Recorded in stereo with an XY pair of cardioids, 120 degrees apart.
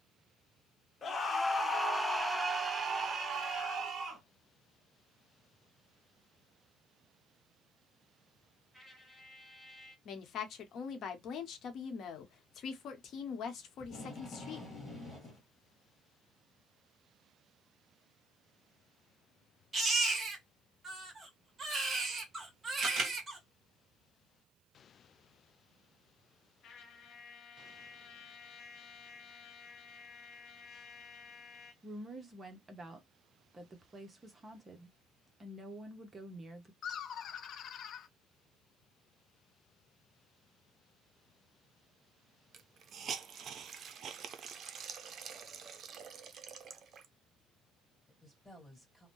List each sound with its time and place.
1.0 s a scream: 40° left, 0.9 m; by 4.2 s 45° right, 1.7 m
8.7 s a trumpet: 5° left, 1.3 m
10.1 s a woman speaking: 60° left, 0.9 m
13.8 s tape being pulled: straight ahead, 1.9 m
19.7 s a baby crying: 30° right, 1.2 m
22.8 s a camera shutter: 45° right, 1.2 m
26.6 s a trumpet: 60° left, 0.7 m
31.8 s a woman speaking: 25° right, 0.7 m
36.8 s laughter: 55° left, 0.5 m
42.5 s a hiss: 50° right, 0.5 m
48.1 s a woman speaking: straight ahead, 1.8 m